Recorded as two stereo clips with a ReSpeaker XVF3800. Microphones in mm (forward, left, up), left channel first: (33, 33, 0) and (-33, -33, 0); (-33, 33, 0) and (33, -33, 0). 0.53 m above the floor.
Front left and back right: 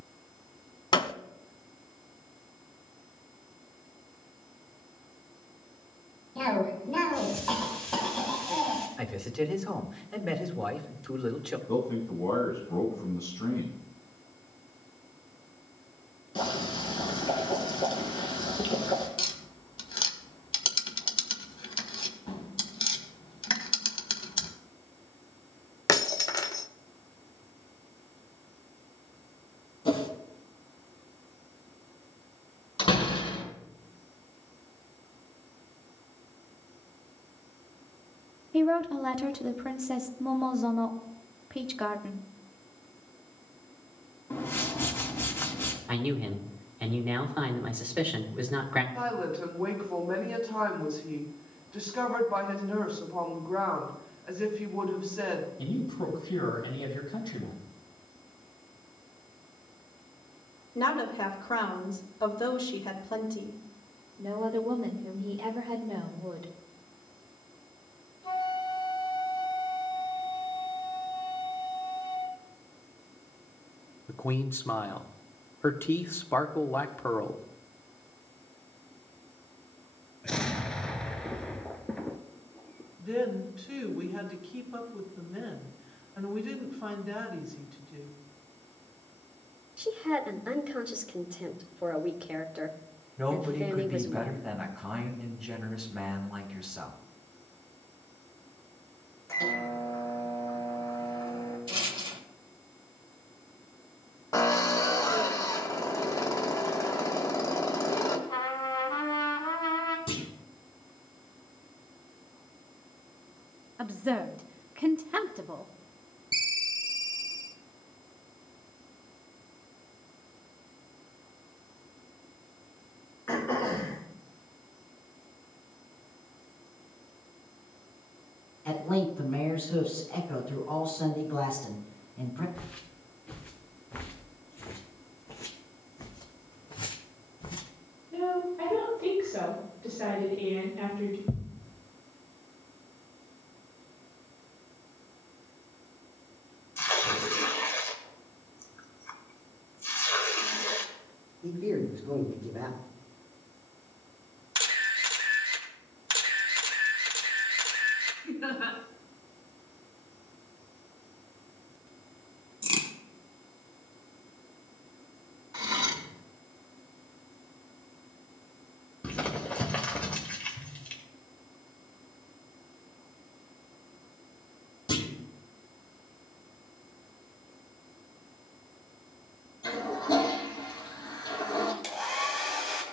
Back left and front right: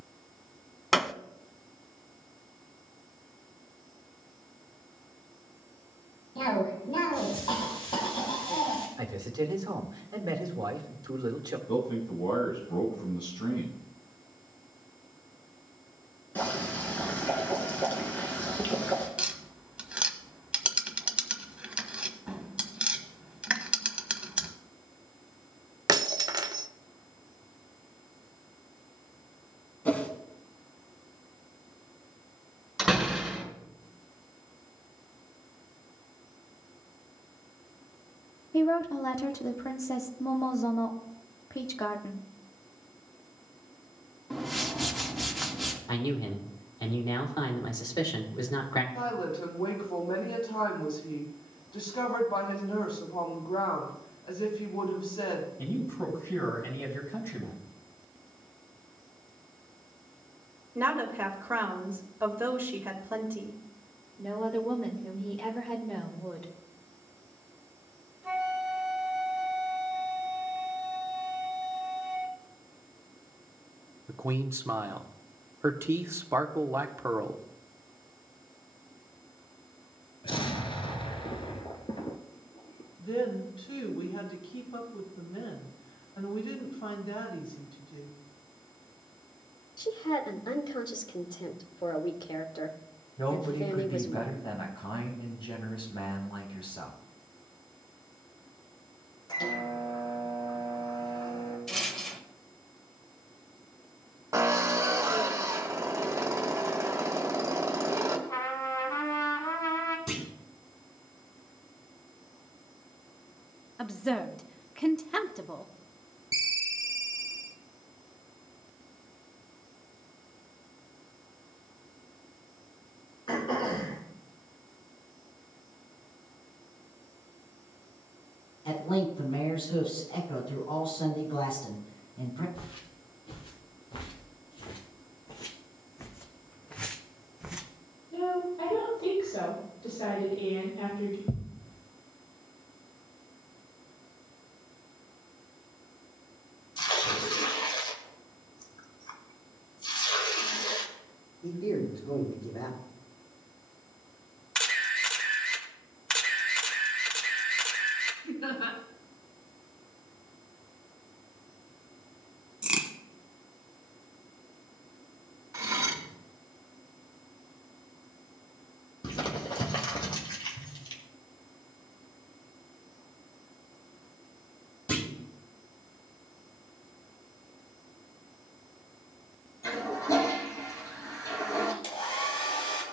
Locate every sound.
0.9 s a gunshot: 45° left, 0.6 m
6.3 s a cough: 130° left, 3 m
9.0 s a man speaking: 55° right, 1.6 m
11.7 s a man speaking: 105° left, 6 m
16.4 s boiling: 65° left, 3 m
19.2 s tapping: 30° left, 1.0 m
25.9 s breaking glass: straight ahead, 0.5 m
29.9 s a whoosh: 65° left, 1.1 m
32.8 s a door slam: 45° left, 4.5 m
38.5 s a woman speaking: 145° left, 0.8 m
44.3 s a whoosh: 45° left, 1.2 m
45.9 s a man speaking: 155° left, 2 m
48.9 s a woman speaking: 150° left, 3 m
55.6 s a man speaking: 75° left, 5.5 m
60.8 s a woman speaking: 20° left, 1.7 m
64.2 s a woman speaking: 155° right, 1.7 m
68.2 s a flute: 40° left, 3 m
74.1 s a man speaking: 5° right, 0.9 m
80.2 s an explosion: 130° left, 1.2 m
83.0 s a woman speaking: 145° left, 3.5 m
89.8 s a woman speaking: 150° left, 1.2 m
93.2 s a man speaking: 140° left, 3 m
99.3 s a microwave: 105° left, 6 m
101.7 s a rattle: 140° right, 1.7 m
104.3 s a drill: 5° left, 1.9 m
108.3 s a trumpet: 85° left, 1.5 m
110.1 s a clunk: 45° left, 4 m
113.8 s a woman speaking: 150° right, 0.6 m
116.3 s a ringtone: 95° right, 0.9 m
123.3 s throat clearing: 110° left, 5 m
128.7 s a man speaking: 120° left, 6.5 m
132.6 s footsteps: 125° left, 2.5 m; by 137.7 s 35° left, 1.3 m
138.1 s a woman speaking: 160° left, 7 m
141.3 s a thud: 120° left, 0.5 m
146.8 s tearing paper: 105° left, 1.2 m
151.4 s a man speaking: 160° left, 5.5 m
154.6 s a camera shutter: 145° right, 1.2 m
158.2 s laughter: 115° left, 4 m
162.6 s a crack: 125° right, 1.5 m
165.5 s cutlery clinking: 100° right, 2.0 m
169.0 s crumpling: 120° left, 1.9 m
174.9 s a clunk: 60° left, 3.5 m
179.6 s a toilet flushing: 85° left, 3 m
181.8 s a hair dryer: 135° left, 2.5 m